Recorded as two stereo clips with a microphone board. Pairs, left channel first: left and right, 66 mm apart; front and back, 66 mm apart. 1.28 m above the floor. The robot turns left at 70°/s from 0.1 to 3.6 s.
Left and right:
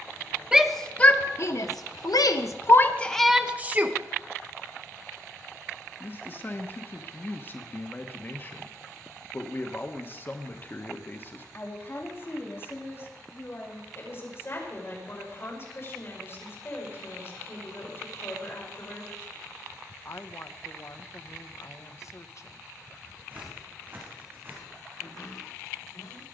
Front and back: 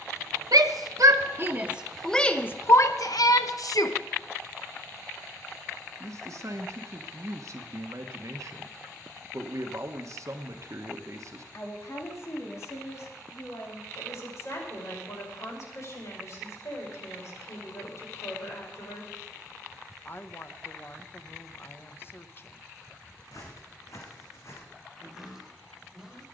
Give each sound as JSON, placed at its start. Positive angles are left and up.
{"t": 0.5, "sound": "a shout", "azimuth_deg": -170, "distance_m": 1.0}
{"t": 6.0, "sound": "a man speaking", "azimuth_deg": 145, "distance_m": 1.1}
{"t": 11.5, "sound": "a woman speaking", "azimuth_deg": 40, "distance_m": 3.0}
{"t": 13.9, "sound": "a woman speaking", "azimuth_deg": 40, "distance_m": 6.0}
{"t": 20.1, "sound": "a woman speaking", "azimuth_deg": 50, "distance_m": 1.1}
{"t": 23.3, "sound": "footsteps", "azimuth_deg": -30, "distance_m": 4.5}
{"t": 25.0, "sound": "chopping", "azimuth_deg": 100, "distance_m": 5.5}